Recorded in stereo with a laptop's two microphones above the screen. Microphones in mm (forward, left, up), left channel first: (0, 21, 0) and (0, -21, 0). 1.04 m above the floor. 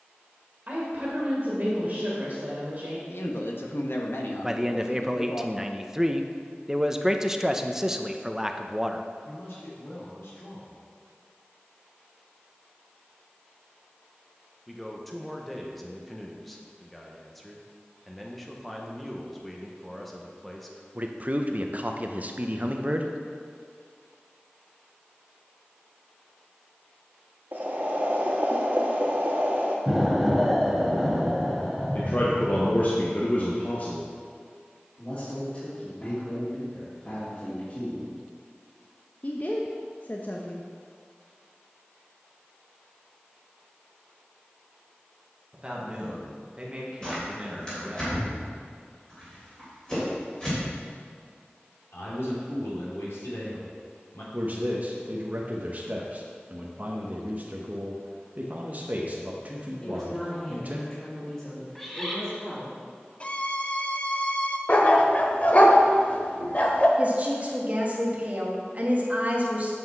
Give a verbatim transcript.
I have peppermints and maple sugar, so that never The changed. invalids, of whom there were many, by the end of April eighteen ninety-three, there was great distress in Sicily for lack of water. You must get well and strong. We go two more days in the canoes, the guide answered, and then we shall find the mules waiting for us at a place. Would it prove to be a copy of his Speedy Hummingbird? They tried to put on more speed, but it was impossible. Muscle-took and bankrolled, they're a bad thing to keep. He did, said Sophie. About noon, they made camp and entered the wreck. I was a fool and wasted ale. My words this, they directed their steps, and when finally they reached their goal, they found a space about two feet wide. It was not a hand ten... that trembled easily. It was a puppy. His cheeks were ghastly pale, and his eyes were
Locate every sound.
0.7 s a woman speaking: 40° right (ahead or behind), 2.0 m
3.1 s a man speaking: 70° left (ahead or behind), 0.9 m
4.4 s a man speaking: 15° right (ahead or behind), 0.6 m
9.2 s a man speaking: 80° left, 3 m
14.7 s a man speaking: 5° left (ahead or behind), 0.8 m
20.9 s a man speaking: 40° right (ahead or behind), 0.7 m
27.5 s boiling: 50° right (ahead or behind), 1.5 m
29.9 s an explosion: 10° right (ahead or behind), 1.0 m
31.9 s a man speaking: 40° left (ahead or behind), 0.9 m
35.0 s a man speaking: 30° left (ahead or behind), 2.5 m
39.2 s a woman speaking: 40° left (ahead or behind), 0.7 m
45.5 s a man speaking: 20° right (ahead or behind), 1.2 m
47.0 s tearing paper: 20° left (ahead or behind), 3 m
51.9 s a man speaking: 80° left, 3 m
54.3 s a man speaking: 35° right (ahead or behind), 0.7 m
59.8 s a woman speaking: 30° left (ahead or behind), 3 m
61.8 s a bird: 5° left (ahead or behind), 2.0 m
63.2 s a violin: 25° left (ahead or behind), 0.6 m
64.7 s a dog barking: 35° left (ahead or behind), 0.9 m
67.0 s a woman speaking: 35° right (ahead or behind), 1.1 m